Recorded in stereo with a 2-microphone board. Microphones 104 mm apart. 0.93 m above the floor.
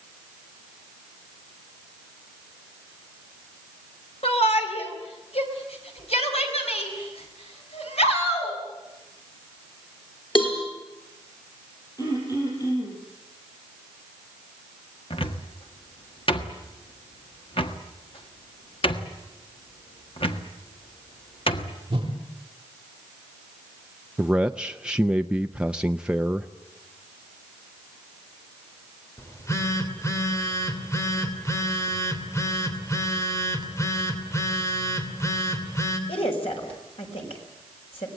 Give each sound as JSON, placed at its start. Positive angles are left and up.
{"t": 4.2, "sound": "a shout", "side_deg": 75, "distance_m": 4.0}
{"t": 10.3, "sound": "a cowbell", "side_deg": 55, "distance_m": 5.0}
{"t": 12.0, "sound": "throat clearing", "side_deg": 35, "distance_m": 7.0}
{"t": 15.1, "sound": "a cupboard door", "side_deg": 60, "distance_m": 1.5}
{"t": 21.9, "sound": "a whoosh", "side_deg": -45, "distance_m": 6.5}
{"t": 24.2, "sound": "a man speaking", "side_deg": -10, "distance_m": 0.5}
{"t": 29.2, "sound": "a phone buzzing", "side_deg": 30, "distance_m": 2.5}
{"t": 36.1, "sound": "a woman speaking", "side_deg": 65, "distance_m": 5.5}